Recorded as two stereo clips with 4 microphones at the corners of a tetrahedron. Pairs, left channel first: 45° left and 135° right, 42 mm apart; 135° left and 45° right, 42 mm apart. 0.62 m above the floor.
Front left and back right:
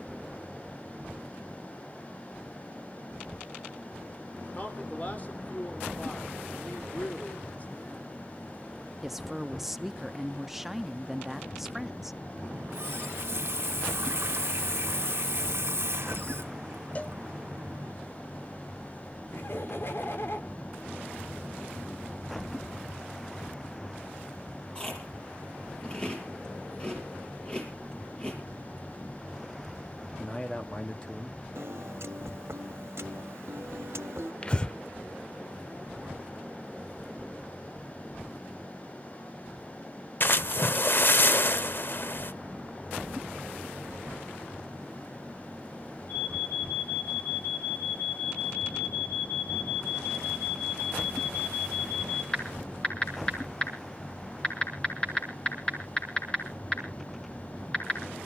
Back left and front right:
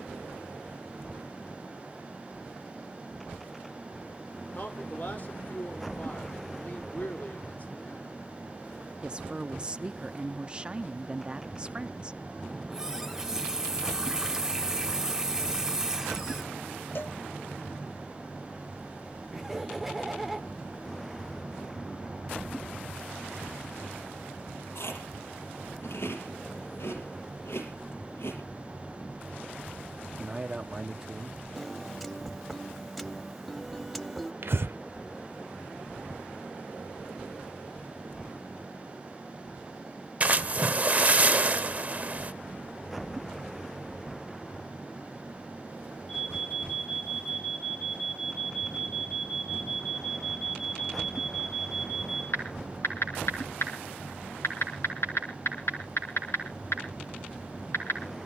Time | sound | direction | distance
4.5 | a man speaking | 90° left | 2.5 m
9.0 | a woman speaking | 55° right | 0.5 m
12.5 | a running tap | 125° right | 2.0 m
16.9 | a cowbell | 100° left | 0.7 m
19.3 | laughter | 35° left | 1.9 m
24.8 | chewing | 110° left | 6 m
30.2 | a man speaking | 10° left | 1.1 m
31.6 | a piano | 140° right | 1.0 m
34.4 | breathing | 20° right | 0.5 m
40.2 | a splash | 10° left | 0.8 m
46.1 | an alarm | 60° left | 8 m
52.3 | typing on a keyboard | 110° left | 5.5 m